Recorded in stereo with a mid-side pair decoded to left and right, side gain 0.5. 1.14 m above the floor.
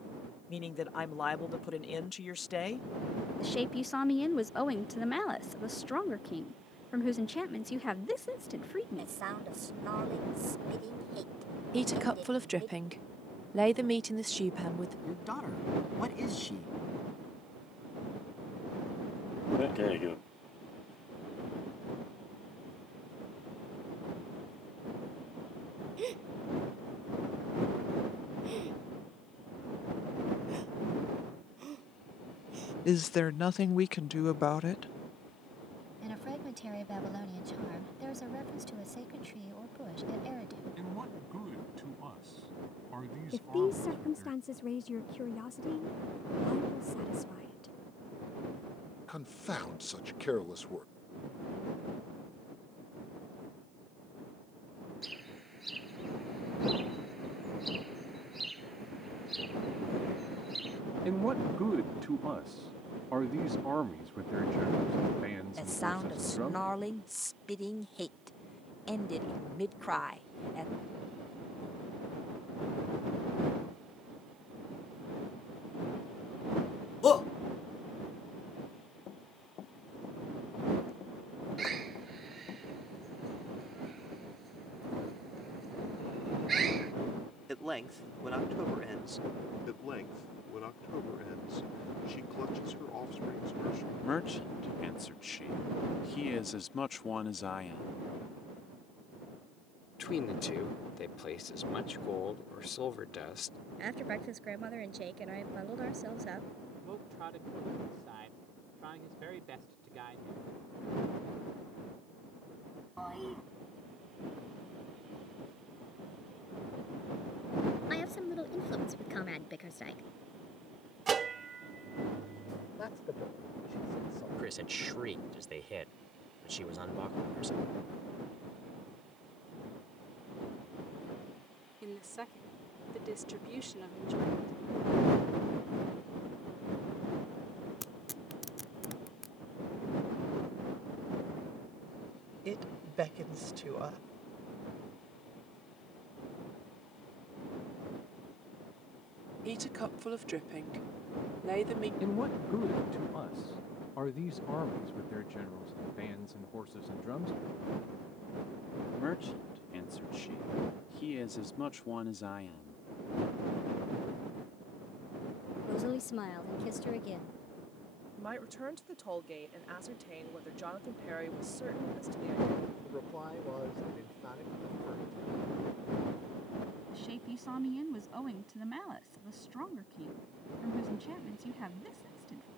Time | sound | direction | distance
0.5 | a man speaking | 45° left | ?
3.4 | a woman speaking | 15° left | ?
9.0 | a woman speaking | 65° right | ?
11.7 | a woman speaking | 15° right | ?
15.1 | a man speaking | 15° left | ?
19.6 | a rattle | 40° left | ?
26.0 | a gasp | 50° right | ?
32.9 | a woman speaking | 55° left | ?
36.0 | a woman speaking | 5° right | ?
40.8 | a man speaking | 25° right | ?
43.3 | a woman speaking | 45° left | ?
49.1 | a man speaking | 20° left | ?
55.0 | a bird | 5° right | ?
61.0 | a man speaking | 25° right | ?
65.6 | a woman speaking | 5° left | ?
77.0 | a shout | 50° left | ?
79.1 | running footsteps | 65° left | ?
81.6 | a bird | 40° right | ?
87.5 | a man speaking | 5° right | ?
89.7 | a man speaking | 60° left | ?
94.0 | a man speaking | 40° left | ?
100.0 | a man speaking | 60° left | ?
103.8 | a woman speaking | 50° right | ?
106.8 | a man speaking | 65° right | ?
113.0 | a toilet flushing | 5° right | ?
117.9 | a woman speaking | 25° left | ?
121.1 | a bell | 35° right | ?
122.8 | a man speaking | 45° left | ?
124.4 | a man speaking | 35° right | ?
131.8 | a woman speaking | 20° right | ?
137.8 | tearing paper | 5° left | ?
142.4 | a woman speaking | 45° right | ?
149.4 | a woman speaking | 35° right | ?
152.0 | a man speaking | 45° left | ?
159.0 | a man speaking | 50° left | ?
165.7 | a woman speaking | 65° left | ?
168.2 | a woman speaking | 25° right | ?
172.8 | a man speaking | 10° left | ?
176.9 | a woman speaking | 15° right | ?